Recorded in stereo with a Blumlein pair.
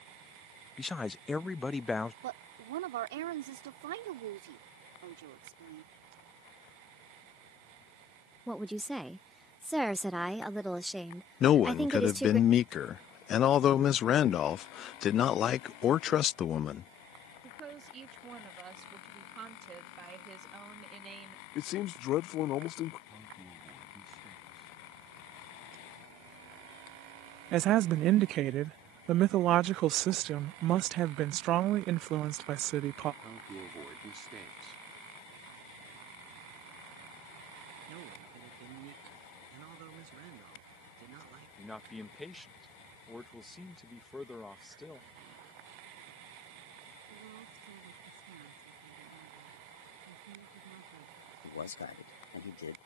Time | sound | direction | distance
0.8 | a man speaking | 10° left | ?
2.2 | a woman speaking | 55° right | ?
8.5 | a woman speaking | 5° right | ?
11.4 | a man speaking | 30° left | ?
17.4 | a woman speaking | 25° right | ?
21.6 | a man speaking | 35° left | ?
23.1 | a man speaking | straight ahead | ?
27.5 | a woman speaking | 35° right | ?
33.2 | a man speaking | 25° right | ?
37.9 | a man speaking | 45° right | ?
41.6 | a man speaking | 10° left | ?
47.1 | a woman speaking | 55° right | ?
51.4 | a man speaking | 70° left | ?